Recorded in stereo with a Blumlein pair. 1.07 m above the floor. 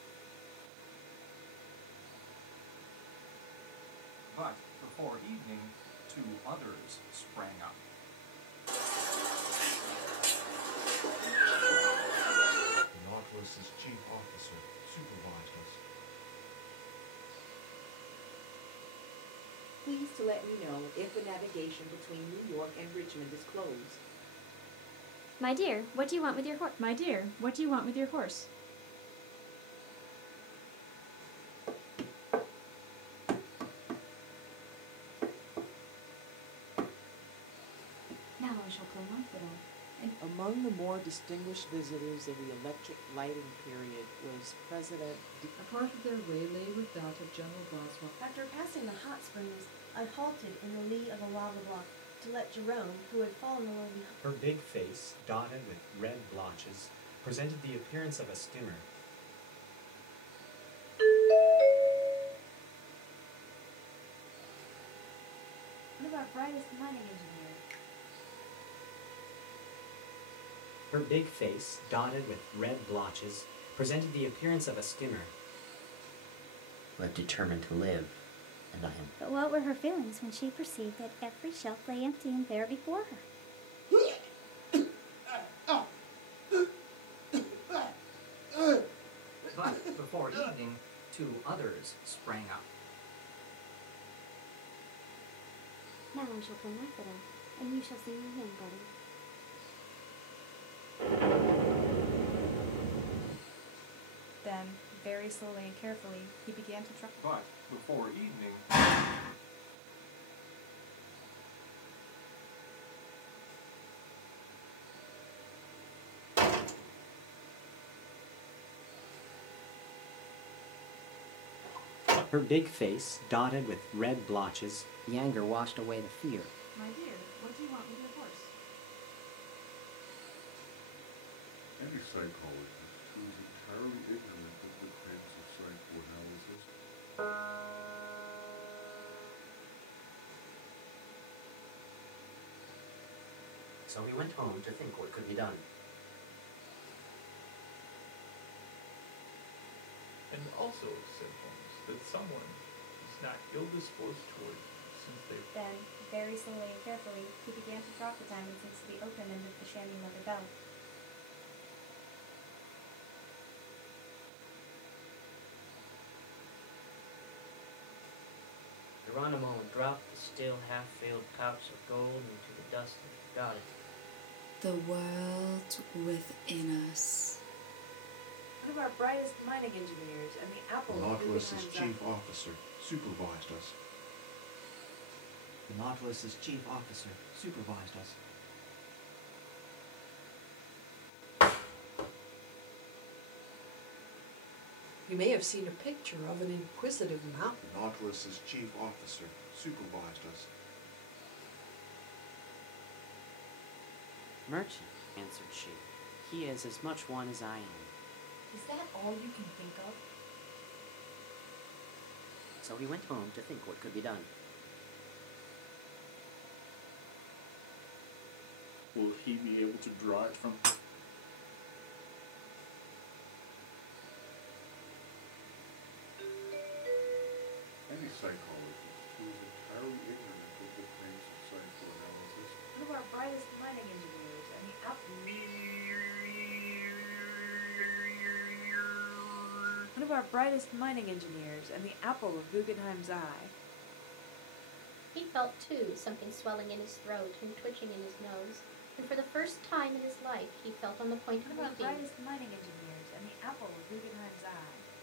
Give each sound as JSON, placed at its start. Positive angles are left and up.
{"t": 4.3, "sound": "a man speaking", "azimuth_deg": -50, "distance_m": 1.6}
{"t": 8.7, "sound": "a baby crying", "azimuth_deg": -60, "distance_m": 1.3}
{"t": 12.9, "sound": "a man speaking", "azimuth_deg": 70, "distance_m": 1.0}
{"t": 19.8, "sound": "a woman speaking", "azimuth_deg": -45, "distance_m": 0.9}
{"t": 25.4, "sound": "a woman speaking", "azimuth_deg": 15, "distance_m": 0.6}
{"t": 26.8, "sound": "a woman speaking", "azimuth_deg": -40, "distance_m": 0.5}
{"t": 31.7, "sound": "knocking", "azimuth_deg": -30, "distance_m": 0.6}
{"t": 38.4, "sound": "a woman speaking", "azimuth_deg": -45, "distance_m": 1.7}
{"t": 40.2, "sound": "a woman speaking", "azimuth_deg": -30, "distance_m": 0.7}
{"t": 45.6, "sound": "a woman speaking", "azimuth_deg": -40, "distance_m": 1.6}
{"t": 48.2, "sound": "a woman speaking", "azimuth_deg": -35, "distance_m": 1.2}
{"t": 54.2, "sound": "a man speaking", "azimuth_deg": -40, "distance_m": 1.2}
{"t": 61.0, "sound": "a doorbell", "azimuth_deg": -65, "distance_m": 1.9}
{"t": 66.0, "sound": "a woman speaking", "azimuth_deg": -30, "distance_m": 1.1}
{"t": 67.7, "sound": "a finger snap", "azimuth_deg": -20, "distance_m": 0.9}
{"t": 70.9, "sound": "a man speaking", "azimuth_deg": 55, "distance_m": 0.8}
{"t": 77.0, "sound": "a man speaking", "azimuth_deg": -35, "distance_m": 1.1}
{"t": 79.2, "sound": "a woman speaking", "azimuth_deg": -5, "distance_m": 0.6}
{"t": 83.9, "sound": "a shout", "azimuth_deg": -55, "distance_m": 0.9}
{"t": 89.5, "sound": "a man speaking", "azimuth_deg": -50, "distance_m": 2.0}
{"t": 96.1, "sound": "a woman speaking", "azimuth_deg": 10, "distance_m": 0.6}
{"t": 101.0, "sound": "an explosion", "azimuth_deg": -65, "distance_m": 1.7}
{"t": 104.4, "sound": "a woman speaking", "azimuth_deg": -10, "distance_m": 0.9}
{"t": 107.2, "sound": "a man speaking", "azimuth_deg": 65, "distance_m": 0.5}
{"t": 108.7, "sound": "a door slam", "azimuth_deg": 45, "distance_m": 0.9}
{"t": 116.4, "sound": "a door slam", "azimuth_deg": -65, "distance_m": 1.5}
{"t": 122.3, "sound": "a man speaking", "azimuth_deg": 15, "distance_m": 0.5}
{"t": 125.1, "sound": "a man speaking", "azimuth_deg": -30, "distance_m": 0.5}
{"t": 126.8, "sound": "a woman speaking", "azimuth_deg": -45, "distance_m": 1.7}
{"t": 131.8, "sound": "a man speaking", "azimuth_deg": 70, "distance_m": 0.6}
{"t": 137.2, "sound": "a piano", "azimuth_deg": -35, "distance_m": 0.9}
{"t": 143.9, "sound": "a man speaking", "azimuth_deg": -70, "distance_m": 1.8}
{"t": 150.3, "sound": "a man speaking", "azimuth_deg": 70, "distance_m": 0.9}
{"t": 155.5, "sound": "a woman speaking", "azimuth_deg": -25, "distance_m": 1.0}
{"t": 169.1, "sound": "a man speaking", "azimuth_deg": 60, "distance_m": 0.8}
{"t": 174.6, "sound": "a woman speaking", "azimuth_deg": -40, "distance_m": 0.6}
{"t": 178.6, "sound": "a woman speaking", "azimuth_deg": -65, "distance_m": 1.5}
{"t": 180.9, "sound": "a man speaking", "azimuth_deg": -55, "distance_m": 1.4}
{"t": 185.7, "sound": "a man speaking", "azimuth_deg": -55, "distance_m": 2.0}
{"t": 191.4, "sound": "a door slam", "azimuth_deg": 60, "distance_m": 0.8}
{"t": 195.1, "sound": "a woman speaking", "azimuth_deg": -45, "distance_m": 1.1}
{"t": 197.6, "sound": "a man speaking", "azimuth_deg": -55, "distance_m": 1.3}
{"t": 204.5, "sound": "a man speaking", "azimuth_deg": 10, "distance_m": 0.5}
{"t": 208.5, "sound": "a woman speaking", "azimuth_deg": -55, "distance_m": 1.9}
{"t": 212.6, "sound": "a man speaking", "azimuth_deg": -35, "distance_m": 0.6}
{"t": 218.9, "sound": "a man speaking", "azimuth_deg": 60, "distance_m": 0.5}
{"t": 220.6, "sound": "breaking glass", "azimuth_deg": -50, "distance_m": 1.7}
{"t": 226.2, "sound": "a doorbell", "azimuth_deg": -65, "distance_m": 1.5}
{"t": 227.9, "sound": "a man speaking", "azimuth_deg": -60, "distance_m": 1.0}
{"t": 232.8, "sound": "a woman speaking", "azimuth_deg": -70, "distance_m": 1.2}
{"t": 235.1, "sound": "singing", "azimuth_deg": -50, "distance_m": 1.3}
{"t": 240.0, "sound": "a woman speaking", "azimuth_deg": 45, "distance_m": 0.5}
{"t": 245.2, "sound": "a woman speaking", "azimuth_deg": -40, "distance_m": 1.2}
{"t": 251.4, "sound": "a woman speaking", "azimuth_deg": 50, "distance_m": 0.9}